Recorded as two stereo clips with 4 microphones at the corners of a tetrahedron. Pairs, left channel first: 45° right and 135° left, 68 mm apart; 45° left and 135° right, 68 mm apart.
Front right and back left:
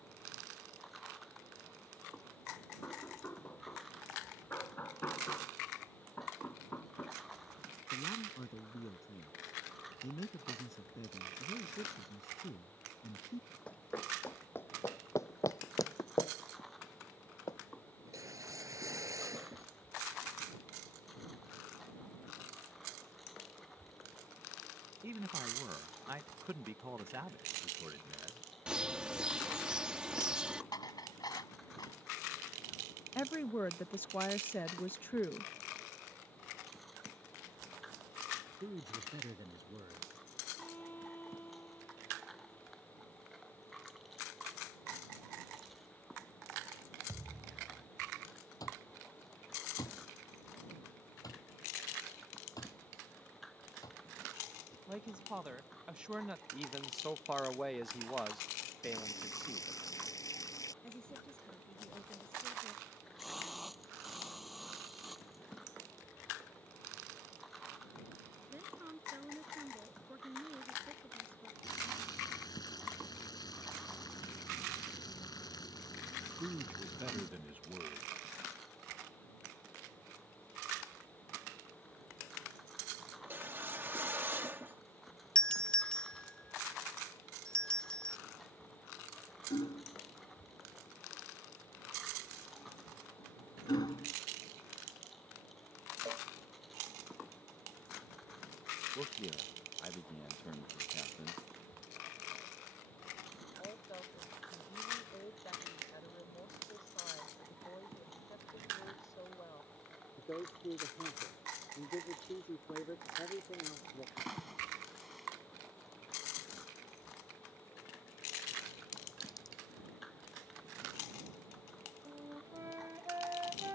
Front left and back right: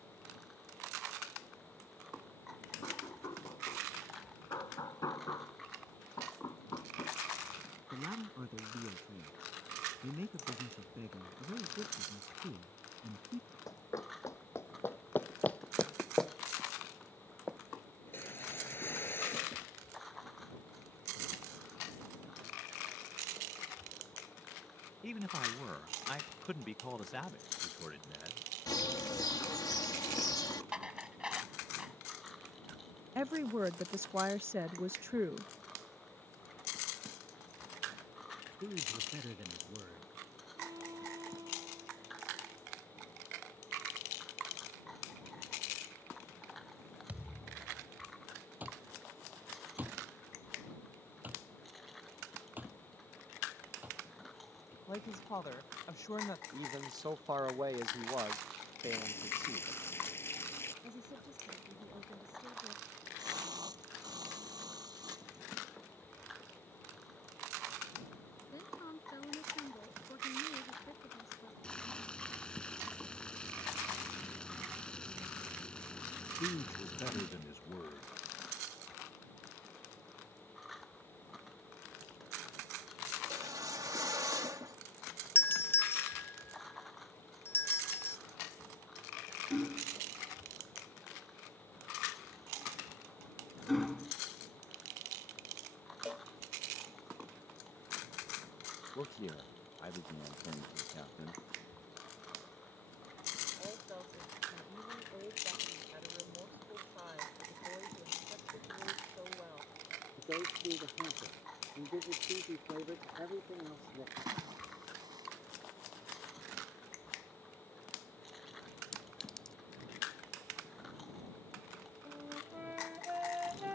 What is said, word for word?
The latter are the real thing. They make a business of begging, a very good business too, and keep it. Even if I were, I couldn't be called a savage, retorted Ned. Every word that the squire said was true. Deeds were better than his words. Like his father, assuring that even so far away as he was, Balin could see him. As he sipped his coffee, he opened a still book. Then Tom fell in a tremble, for he knew his wickedness was. Deeds were better than his word. Look here, I began, turning to the captain. All felt it, and even old Becky had a remorseful sigh for the boy who had kept his word so well. It goes through the hamper and gives a cheesy flavor to everything else that...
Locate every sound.
2.8 s knocking: 15° left
7.9 s a man speaking: 80° right
13.7 s running footsteps: 25° left; by 17.6 s 60° right
18.1 s a whoosh: 100° left
25.0 s a man speaking: 130° left
28.7 s a bird: 60° left
30.7 s dishes clattering: 60° right
33.1 s a woman speaking: 95° right
38.5 s a man speaking: 160° left
40.5 s a violin: 110° right
47.1 s a thud: 160° left
48.6 s an alarm clock: 70° right
54.9 s a woman speaking: 65° left
56.5 s a man speaking: 135° right
58.8 s a running tap: 10° right
60.8 s a woman speaking: 125° right
62.9 s a splash: 135° right
68.5 s a woman speaking: 80° left
71.6 s boiling: 30° right
76.3 s a man speaking: 75° left
83.2 s a whoosh: 165° right
85.3 s a doorbell: 20° left
89.5 s hammering: 45° right
96.0 s a cowbell: 150° left
99.0 s a man speaking: 25° left
103.6 s a woman speaking: 75° right
110.2 s a man speaking: 100° right
114.2 s a splash: 135° right
118.9 s a clink: 35° right
122.0 s a flute: 165° left